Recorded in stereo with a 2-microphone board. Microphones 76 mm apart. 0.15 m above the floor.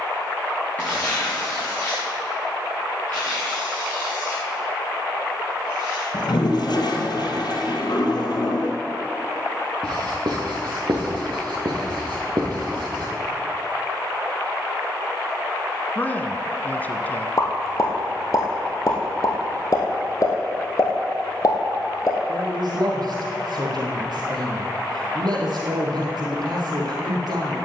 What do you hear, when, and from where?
0.8 s tearing paper: 20° left (ahead or behind), 4.5 m
6.1 s a toilet flushing: 70° left (ahead or behind), 2 m
9.8 s writing: 65° right (ahead or behind), 3.5 m
15.9 s a man speaking: 25° left (ahead or behind), 1.1 m
17.4 s a pop: 45° left (ahead or behind), 2.5 m
22.3 s a man speaking: 60° right (ahead or behind), 4 m